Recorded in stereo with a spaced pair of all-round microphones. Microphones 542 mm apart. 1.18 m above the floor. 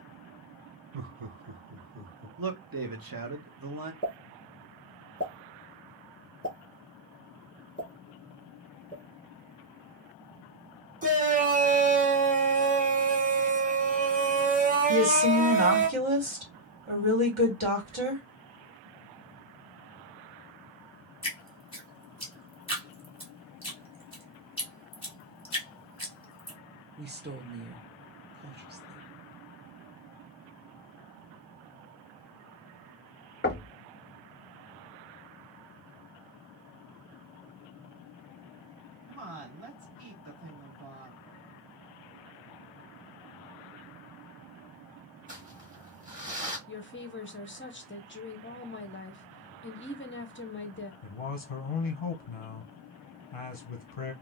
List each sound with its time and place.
0.9 s laughter: 80° right, 0.8 m; by 2.3 s 20° right (ahead or behind), 1.1 m
2.4 s a man speaking: 40° right (ahead or behind), 0.8 m
4.0 s a pop: 20° left (ahead or behind), 0.7 m
11.0 s a shout: 15° right (ahead or behind), 1.3 m
14.9 s a woman speaking: 60° right (ahead or behind), 1.3 m
21.2 s dripping: 10° left (ahead or behind), 1.3 m
27.0 s a woman speaking: 20° right (ahead or behind), 0.7 m
33.4 s knocking: 20° left (ahead or behind), 0.6 m
39.1 s a woman speaking: 40° right (ahead or behind), 1.7 m
45.3 s crumpling: 15° right (ahead or behind), 1.5 m
46.7 s a woman speaking: 20° left (ahead or behind), 0.7 m
51.0 s a man speaking: 65° left (ahead or behind), 0.6 m